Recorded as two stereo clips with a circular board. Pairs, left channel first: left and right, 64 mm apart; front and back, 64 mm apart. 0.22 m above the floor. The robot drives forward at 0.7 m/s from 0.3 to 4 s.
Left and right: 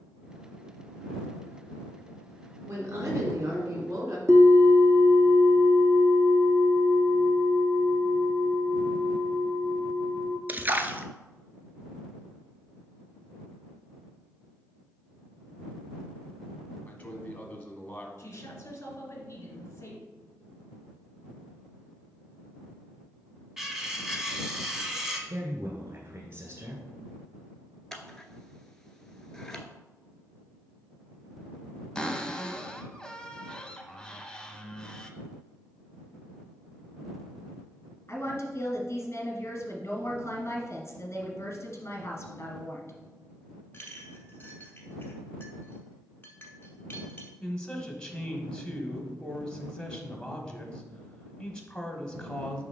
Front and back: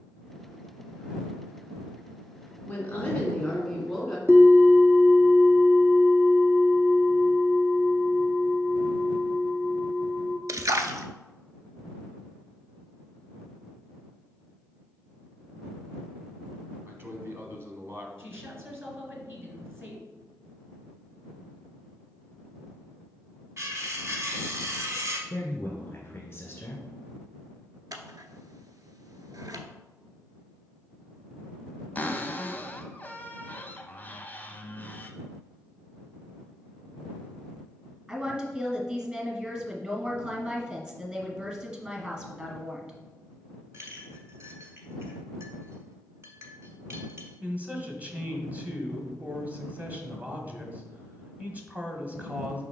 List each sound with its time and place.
2.7 s a woman speaking: 60° right, 2.5 m; by 4.2 s 85° right, 2 m
4.3 s a bell: 125° right, 0.6 m
10.5 s a splash: 150° right, 0.5 m
16.9 s a man speaking: 145° left, 1.3 m
18.2 s a woman speaking: 130° left, 2.0 m
23.6 s cutlery clinking: 170° right, 1.2 m
25.3 s a woman speaking: 50° right, 2 m
27.9 s scissors: 170° left, 0.7 m
31.9 s a cupboard door: 20° left, 0.7 m
38.1 s a woman speaking: 115° left, 1.8 m
43.7 s a clink: 145° left, 1.2 m
47.4 s a man speaking: 155° left, 1.2 m